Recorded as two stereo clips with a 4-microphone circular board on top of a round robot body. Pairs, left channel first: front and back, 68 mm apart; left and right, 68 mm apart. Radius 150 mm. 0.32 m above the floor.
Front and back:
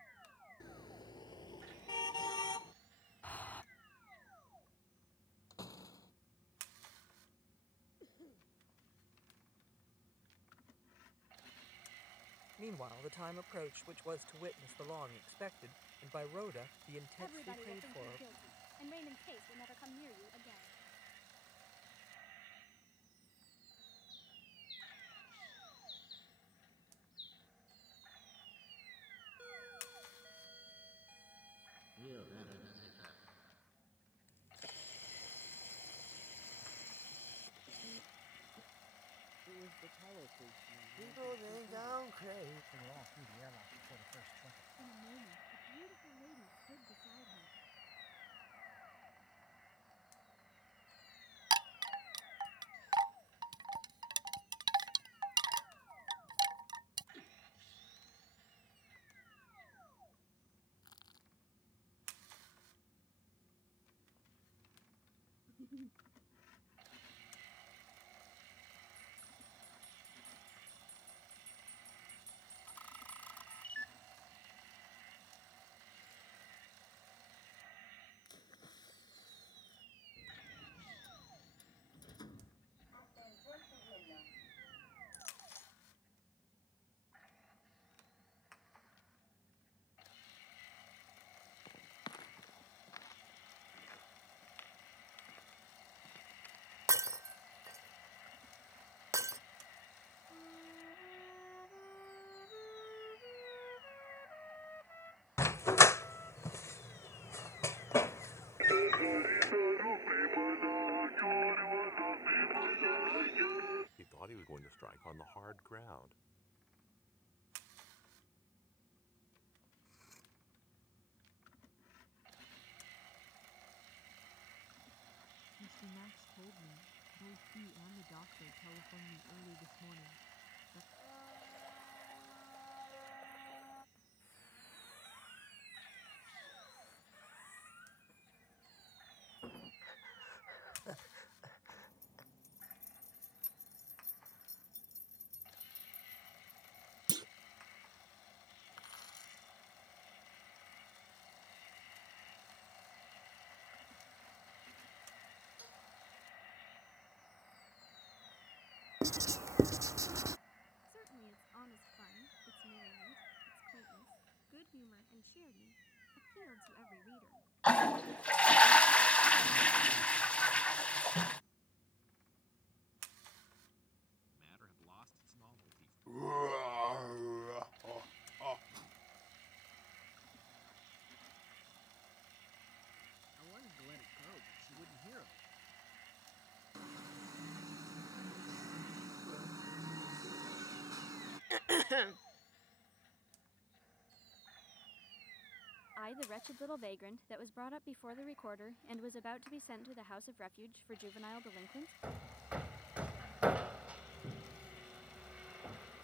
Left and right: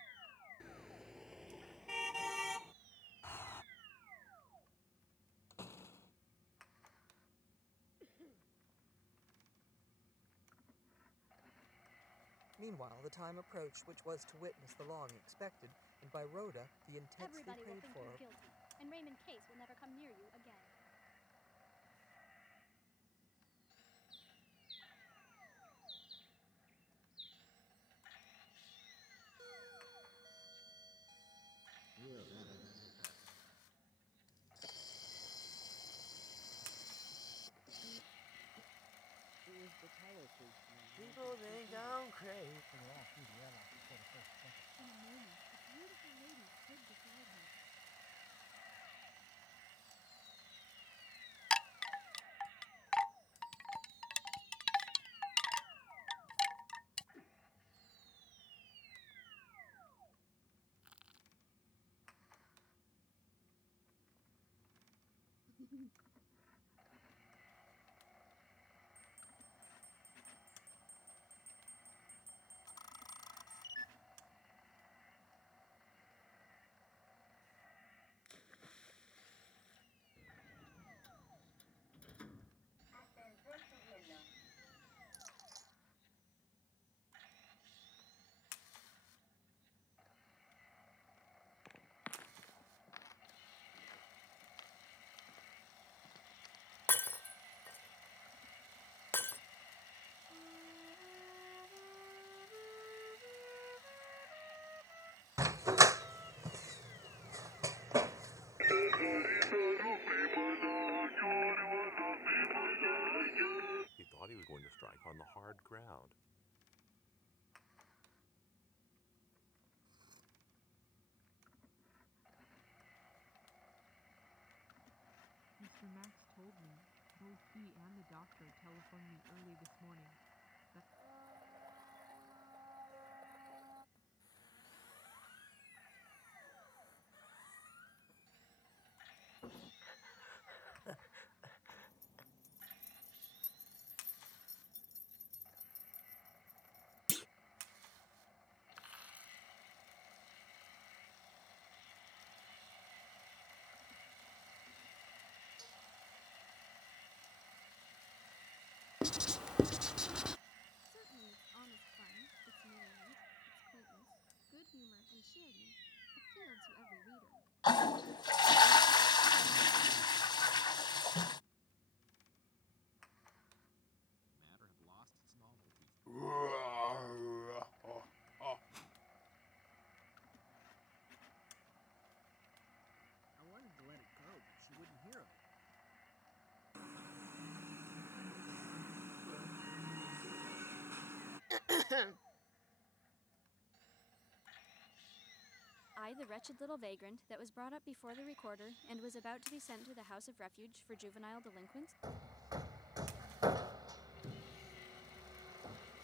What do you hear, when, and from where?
0.6 s a car horn: 10° right; by 2.7 s 5° right
3.2 s breathing: 55° left
5.5 s a door slam: 35° left
8.0 s a cough: 20° right
12.6 s a woman speaking: 120° right
17.2 s a woman speaking: 25° left
24.1 s a bird: 10° right
29.4 s a doorbell: 110° right
34.3 s a camera shutter: 60° left
39.5 s a man speaking: 105° right
41.0 s singing: 165° left
42.7 s a man speaking: 90° left
44.8 s a woman speaking: 70° right
51.5 s a chime: 170° left
57.1 s a whoosh: 70° left
60.8 s crushing: 15° right
65.5 s a giggle: 120° right
69.0 s a bell: 145° right
72.7 s a camera shutter: 70° left
78.2 s a splash: 10° left
80.2 s a sliding door: 15° left
85.1 s a clink: 55° right
91.7 s footsteps: 5° left; by 96.8 s 70° left
96.9 s breaking glass: 145° left
100.3 s a flute: 45° right
105.4 s a dog barking: 50° right
108.6 s singing: 145° right
114.0 s a man speaking: 45° left
119.8 s cutlery clinking: 90° right
125.6 s a woman speaking: 20° right
130.9 s a blender: 65° right
133.9 s a squeak: 60° left
139.8 s breathing: 35° left
141.7 s a zipper: 45° left
147.1 s a clunk: straight behind
148.8 s a dropped coin: 20° right
155.6 s dishes clattering: 110° right
159.0 s writing: 165° right
160.9 s a woman speaking: 60° left
167.6 s a toilet flushing: 75° left
174.3 s a man speaking: 100° right
176.1 s laughter: 130° left
178.7 s a whoosh: 175° right
183.4 s a man speaking: 135° right
186.7 s an alarm: 145° right
191.5 s throat clearing: 125° right
196.0 s a woman speaking: straight ahead
202.0 s hammering: 110° right